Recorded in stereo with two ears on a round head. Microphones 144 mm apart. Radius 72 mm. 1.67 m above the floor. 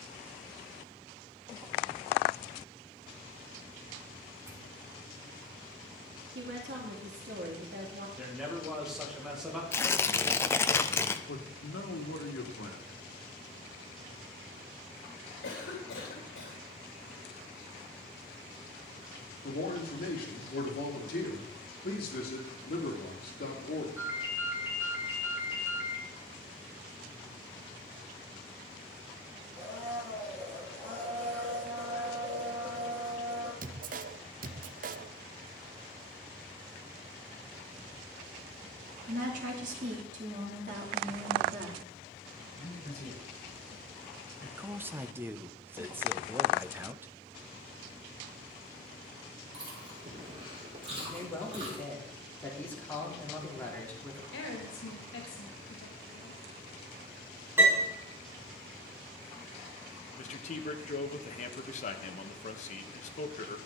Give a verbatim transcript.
He went on with his story. There never was such a mess up. But now what are your plans? For more information or to volunteer, please visit liverbox dot org. Do not try to speak too long without renewing your breath. Of course I do, said Silver right out. May well be said that these called and loving letters were the parents who excellent. Mister T-Brick drove with the hamper beside him on the front seat and spoke to her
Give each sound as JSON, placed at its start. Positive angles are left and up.
{"t": 4.5, "sound": "a pop", "side_deg": -15, "distance_m": 2.0}
{"t": 6.3, "sound": "a woman speaking", "side_deg": -75, "distance_m": 2.5}
{"t": 8.2, "sound": "a man speaking", "side_deg": -5, "distance_m": 2.5}
{"t": 9.7, "sound": "tearing paper", "side_deg": 15, "distance_m": 0.6}
{"t": 11.3, "sound": "a man speaking", "side_deg": 80, "distance_m": 1.8}
{"t": 15.4, "sound": "a cough", "side_deg": 80, "distance_m": 3.0}
{"t": 19.4, "sound": "a man speaking", "side_deg": 60, "distance_m": 4.0}
{"t": 24.0, "sound": "a ringtone", "side_deg": -15, "distance_m": 5.5}
{"t": 29.6, "sound": "a blender", "side_deg": 10, "distance_m": 7.0}
{"t": 33.6, "sound": "a man speaking", "side_deg": -55, "distance_m": 0.6}
{"t": 39.1, "sound": "a woman speaking", "side_deg": -50, "distance_m": 3.0}
{"t": 42.6, "sound": "a man speaking", "side_deg": 70, "distance_m": 7.5}
{"t": 44.6, "sound": "a man speaking", "side_deg": -15, "distance_m": 0.9}
{"t": 49.5, "sound": "chewing", "side_deg": -35, "distance_m": 5.0}
{"t": 51.0, "sound": "a man speaking", "side_deg": 10, "distance_m": 3.5}
{"t": 54.3, "sound": "a woman speaking", "side_deg": 85, "distance_m": 2.5}
{"t": 57.6, "sound": "a piano", "side_deg": -15, "distance_m": 4.0}
{"t": 60.2, "sound": "a man speaking", "side_deg": 45, "distance_m": 1.3}